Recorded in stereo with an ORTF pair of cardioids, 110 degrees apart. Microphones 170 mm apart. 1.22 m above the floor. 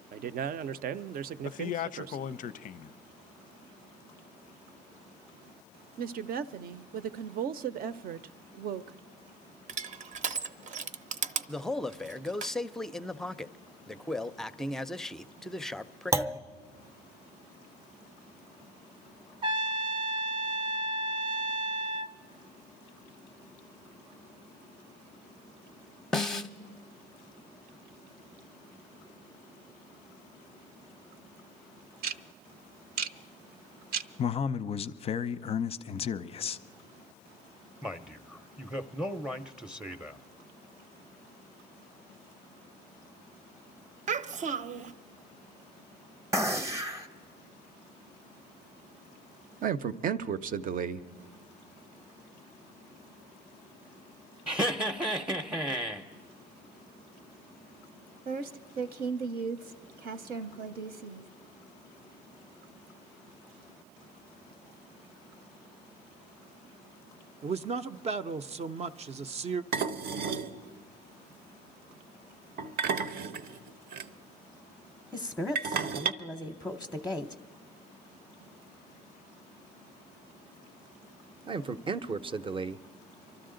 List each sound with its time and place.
0.1 s a man speaking: 60° right, 0.6 m
1.4 s a man speaking: 50° left, 0.5 m
6.0 s a woman speaking: 60° right, 0.6 m
9.7 s crushing: 50° right, 0.7 m
11.5 s a man speaking: 5° left, 0.5 m
16.1 s a clunk: 15° right, 0.6 m
19.4 s a trumpet: 30° right, 0.6 m
26.1 s a snare drum: 5° left, 0.7 m
32.0 s ticking: 65° right, 0.6 m
34.2 s a man speaking: 35° left, 0.5 m
37.8 s a man speaking: 5° right, 0.6 m
44.1 s a child speaking: 45° right, 0.7 m
46.3 s a gunshot: 15° right, 0.8 m
49.6 s a man speaking: 55° right, 0.7 m
54.5 s laughter: 5° right, 0.6 m
58.2 s a woman speaking: 65° right, 0.8 m
67.4 s a man speaking: 40° right, 0.5 m
69.7 s dishes clattering: 65° right, 0.7 m
75.1 s a woman speaking: straight ahead, 0.7 m
81.5 s a man speaking: 30° right, 0.6 m